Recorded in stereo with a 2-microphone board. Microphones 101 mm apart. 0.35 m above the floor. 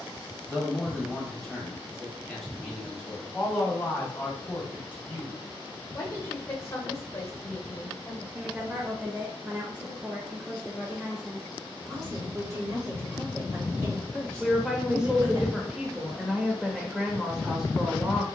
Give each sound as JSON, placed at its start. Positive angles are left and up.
{"t": 0.5, "sound": "a man speaking", "side_deg": 0, "distance_m": 1.7}
{"t": 3.3, "sound": "a man speaking", "side_deg": 15, "distance_m": 1.9}
{"t": 5.9, "sound": "a woman speaking", "side_deg": 30, "distance_m": 1.2}
{"t": 8.3, "sound": "a woman speaking", "side_deg": -15, "distance_m": 0.9}
{"t": 11.9, "sound": "a woman speaking", "side_deg": -30, "distance_m": 1.3}
{"t": 14.4, "sound": "a woman speaking", "side_deg": -5, "distance_m": 0.8}